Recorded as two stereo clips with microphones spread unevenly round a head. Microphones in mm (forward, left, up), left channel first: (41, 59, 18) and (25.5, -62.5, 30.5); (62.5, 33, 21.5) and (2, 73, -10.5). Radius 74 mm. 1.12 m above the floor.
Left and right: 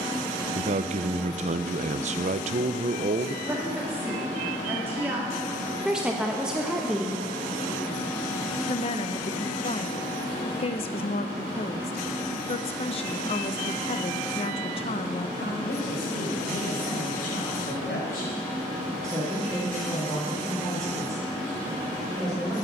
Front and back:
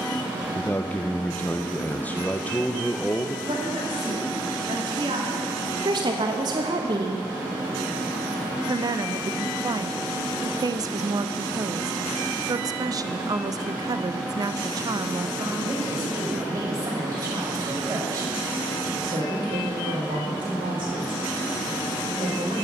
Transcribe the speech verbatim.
without giving me time to answer. I told her all the facts. First I thought it was her heart beating. Her manner had become quiet. Her face was more composed. Her expression almost recovered its natural charm like her own.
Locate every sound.
0.6 s a man speaking: 120° right, 0.6 m
3.5 s a woman speaking: 175° right, 2 m
5.8 s a woman speaking: 175° left, 1.0 m
8.7 s a woman speaking: 130° left, 0.7 m
15.4 s a woman speaking: 105° left, 6 m
19.0 s a woman speaking: 170° left, 4.5 m